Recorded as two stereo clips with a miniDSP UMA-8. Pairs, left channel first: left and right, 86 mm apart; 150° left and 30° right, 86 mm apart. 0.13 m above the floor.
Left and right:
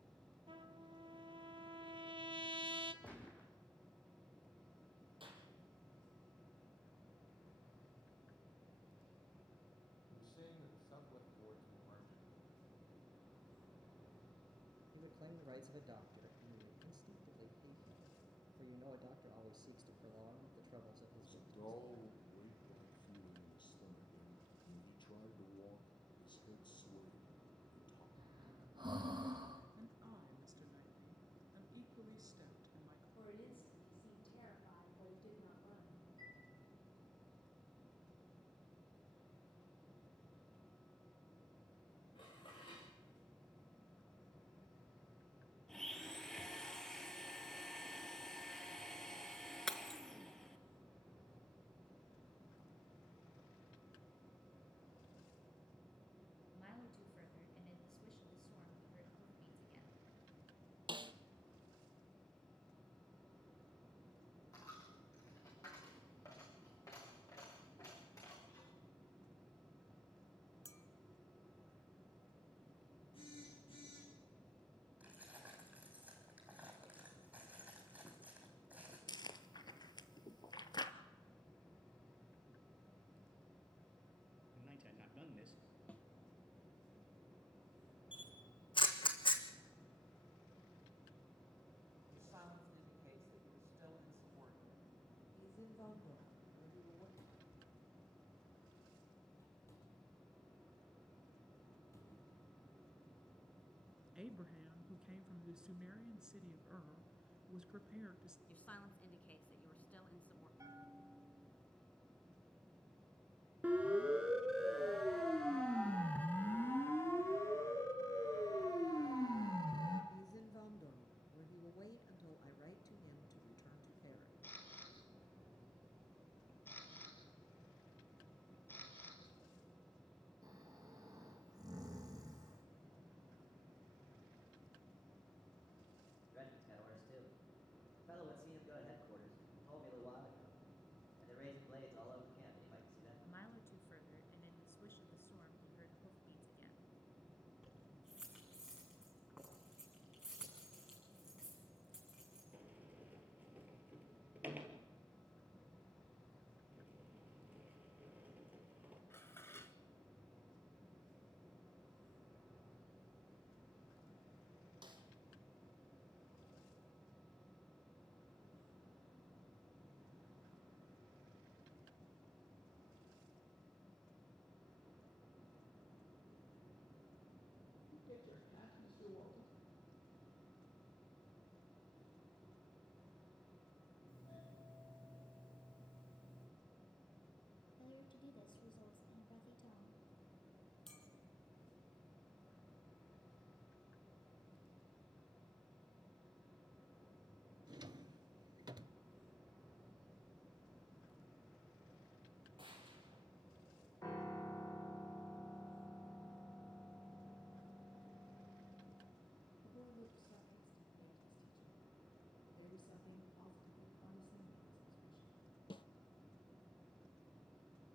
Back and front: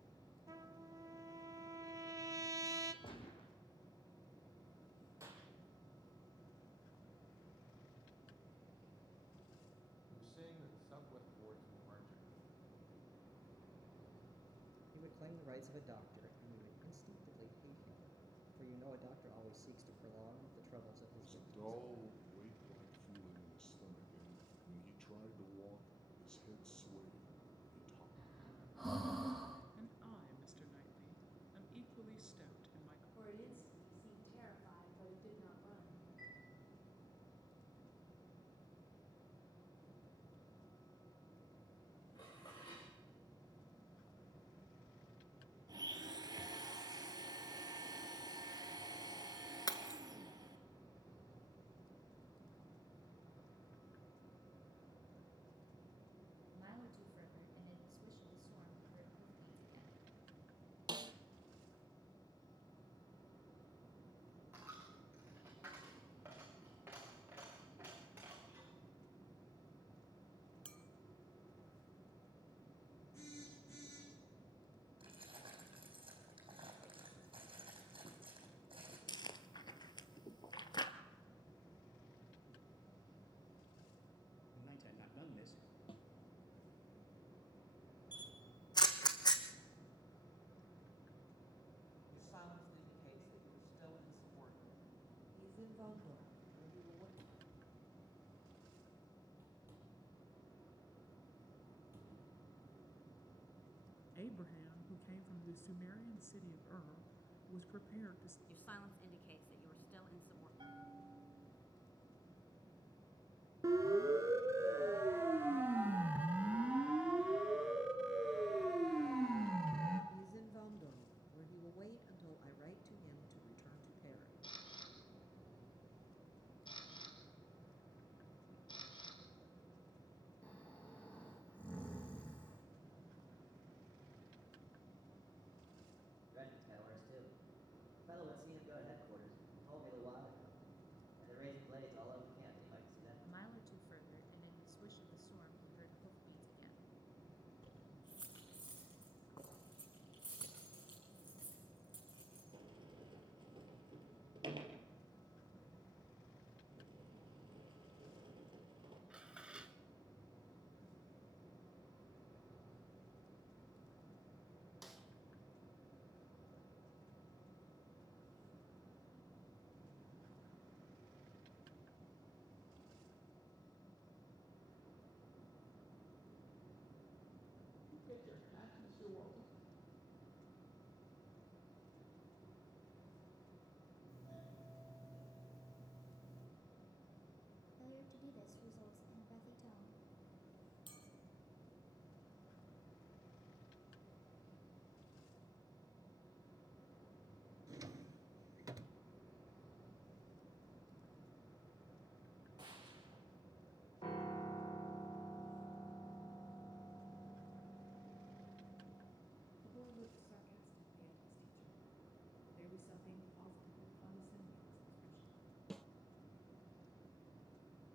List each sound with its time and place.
0.5 s a trumpet: 75° right, 1.0 m
3.0 s a gunshot: 165° left, 4 m
5.2 s a clap: 85° right, 4.5 m
10.1 s a man speaking: 55° left, 5.5 m
14.9 s a man speaking: 70° right, 2.5 m
21.2 s a man speaking: 70° left, 3.5 m
28.1 s breathing: 120° right, 4 m
29.8 s a woman speaking: 110° right, 2 m
33.1 s a woman speaking: 85° left, 7 m
36.2 s a chime: 60° left, 4.5 m
42.1 s dishes clattering: 105° left, 7 m
45.7 s a blender: 5° left, 1.9 m
49.7 s breaking glass: 175° left, 1.1 m
56.5 s a woman speaking: 5° left, 3 m
60.9 s a snare drum: 65° right, 0.8 m
64.5 s a dropped coin: 35° left, 7.5 m
70.7 s a clink: 80° left, 1.0 m
73.1 s a phone buzzing: 90° left, 8.5 m
75.0 s keys jangling: 20° right, 5.5 m
79.1 s chewing: 120° left, 0.9 m
84.5 s a man speaking: 165° right, 3 m
85.9 s a snare drum: 165° left, 1.3 m
88.1 s a camera shutter: 110° left, 1.8 m
92.1 s a woman speaking: 150° right, 5.5 m
95.3 s a woman speaking: 35° left, 4.5 m
97.2 s a cupboard door: 30° left, 4.5 m
104.2 s a woman speaking: 165° right, 1.3 m
108.5 s a woman speaking: 125° left, 1.0 m
110.6 s a bell: 45° right, 3 m
113.6 s a siren: 25° right, 2.5 m; by 120.0 s 70° left, 3.5 m
120.1 s a woman speaking: 115° left, 1.8 m
124.4 s a camera shutter: 155° left, 2.5 m
130.4 s snoring: 135° right, 4.5 m
136.3 s a man speaking: 25° left, 6.5 m
143.2 s a woman speaking: 140° left, 1.6 m
147.6 s keys jangling: 175° right, 8.5 m
152.5 s a sliding door: 20° right, 3 m
159.1 s dishes clattering: 45° left, 1.1 m
164.8 s a snare drum: 120° right, 1.8 m
177.9 s a man speaking: 95° left, 4 m
184.1 s a doorbell: 100° left, 7.5 m
187.8 s a woman speaking: 100° left, 2.5 m
190.9 s a clink: 175° left, 3 m
197.7 s a drawer: 70° right, 0.6 m
202.6 s a gunshot: 65° right, 4 m
204.0 s a piano: 140° left, 5 m
209.6 s a woman speaking: 90° left, 2.5 m
215.7 s a snare drum: 65° left, 0.6 m